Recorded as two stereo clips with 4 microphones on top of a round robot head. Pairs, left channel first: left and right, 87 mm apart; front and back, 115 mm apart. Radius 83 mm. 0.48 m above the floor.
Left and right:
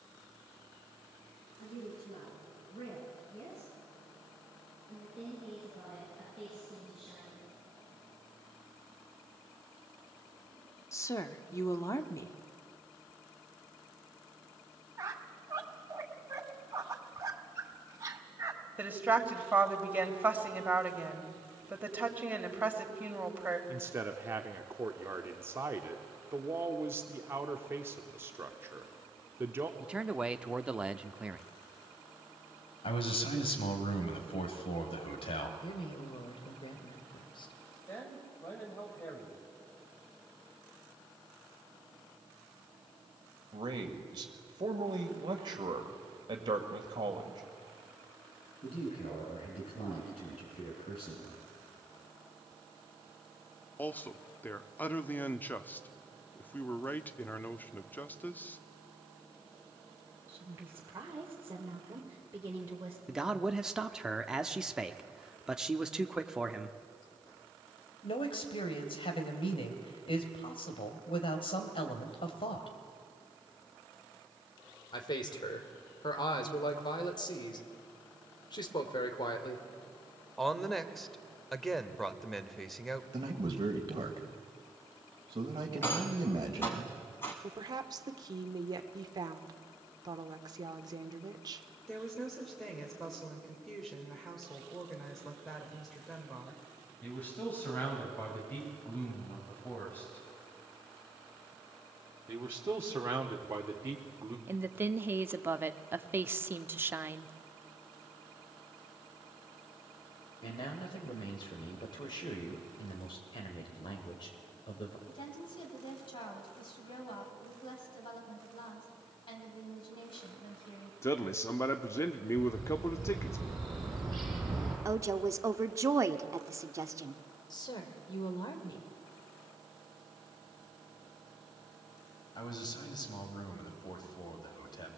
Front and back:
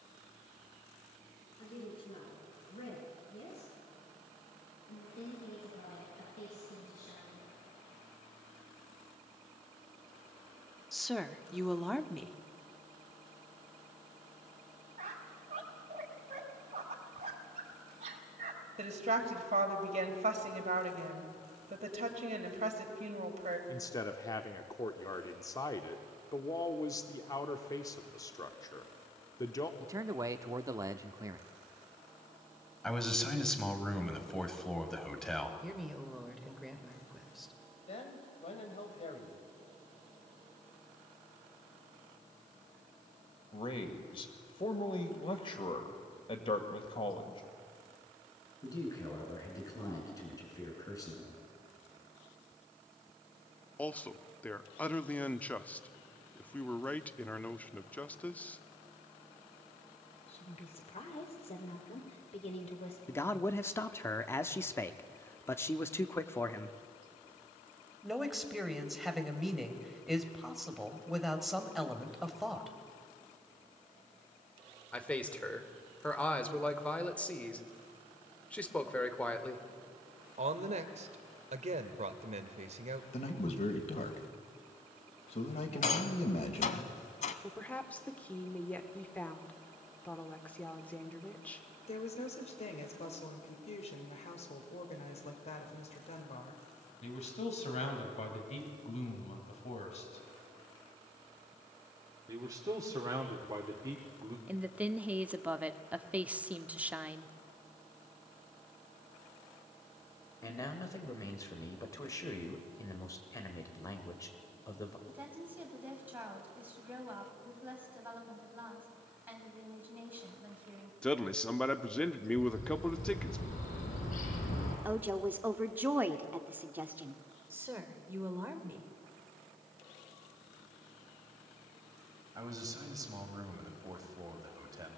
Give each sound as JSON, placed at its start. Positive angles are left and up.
{"t": 1.6, "sound": "a woman speaking", "azimuth_deg": 40, "distance_m": 7.5}
{"t": 4.9, "sound": "a woman speaking", "azimuth_deg": -5, "distance_m": 8.0}
{"t": 10.9, "sound": "a woman speaking", "azimuth_deg": 85, "distance_m": 1.0}
{"t": 15.0, "sound": "a squeak", "azimuth_deg": -145, "distance_m": 2.0}
{"t": 18.8, "sound": "a woman speaking", "azimuth_deg": -160, "distance_m": 2.5}
{"t": 23.7, "sound": "a man speaking", "azimuth_deg": -45, "distance_m": 1.1}
{"t": 29.8, "sound": "a man speaking", "azimuth_deg": -155, "distance_m": 0.8}
{"t": 32.8, "sound": "a man speaking", "azimuth_deg": 85, "distance_m": 3.0}
{"t": 35.6, "sound": "a man speaking", "azimuth_deg": 90, "distance_m": 1.7}
{"t": 37.9, "sound": "a man speaking", "azimuth_deg": 20, "distance_m": 3.5}
{"t": 43.5, "sound": "a man speaking", "azimuth_deg": -50, "distance_m": 2.0}
{"t": 48.6, "sound": "a man speaking", "azimuth_deg": 55, "distance_m": 7.0}
{"t": 53.8, "sound": "a man speaking", "azimuth_deg": 55, "distance_m": 0.8}
{"t": 60.3, "sound": "a woman speaking", "azimuth_deg": -25, "distance_m": 1.8}
{"t": 63.1, "sound": "a man speaking", "azimuth_deg": -20, "distance_m": 0.9}
{"t": 68.0, "sound": "a man speaking", "azimuth_deg": 90, "distance_m": 2.5}
{"t": 74.9, "sound": "a man speaking", "azimuth_deg": 75, "distance_m": 1.8}
{"t": 80.4, "sound": "a woman speaking", "azimuth_deg": 180, "distance_m": 1.5}
{"t": 83.1, "sound": "a man speaking", "azimuth_deg": -40, "distance_m": 2.0}
{"t": 85.8, "sound": "a rattle", "azimuth_deg": 15, "distance_m": 1.2}
{"t": 87.4, "sound": "a woman speaking", "azimuth_deg": -75, "distance_m": 1.3}
{"t": 91.9, "sound": "a woman speaking", "azimuth_deg": 0, "distance_m": 2.5}
{"t": 97.0, "sound": "a man speaking", "azimuth_deg": 15, "distance_m": 4.0}
{"t": 102.3, "sound": "a man speaking", "azimuth_deg": -140, "distance_m": 1.5}
{"t": 104.5, "sound": "a woman speaking", "azimuth_deg": -120, "distance_m": 0.8}
{"t": 110.4, "sound": "a man speaking", "azimuth_deg": 55, "distance_m": 2.0}
{"t": 115.1, "sound": "a woman speaking", "azimuth_deg": 105, "distance_m": 3.5}
{"t": 121.0, "sound": "a man speaking", "azimuth_deg": 75, "distance_m": 0.9}
{"t": 122.4, "sound": "a bird", "azimuth_deg": -30, "distance_m": 6.0}
{"t": 124.8, "sound": "a woman speaking", "azimuth_deg": -115, "distance_m": 1.0}
{"t": 127.5, "sound": "a woman speaking", "azimuth_deg": 110, "distance_m": 2.0}
{"t": 132.3, "sound": "a man speaking", "azimuth_deg": 120, "distance_m": 3.5}